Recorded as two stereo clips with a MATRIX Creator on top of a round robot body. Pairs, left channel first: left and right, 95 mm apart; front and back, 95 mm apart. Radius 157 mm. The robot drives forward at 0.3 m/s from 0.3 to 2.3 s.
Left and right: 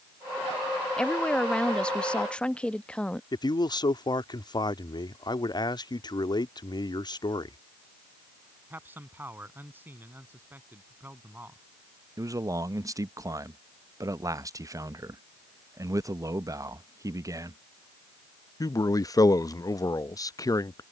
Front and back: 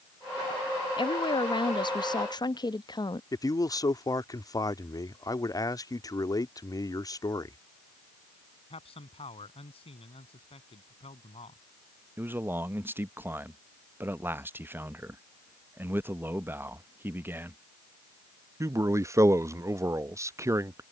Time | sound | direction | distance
1.0 | a woman speaking | 10° left | ?
3.3 | a man speaking | 50° left | ?
8.7 | a man speaking | 20° right | ?
12.2 | a man speaking | 125° right | ?
18.6 | a man speaking | 130° left | ?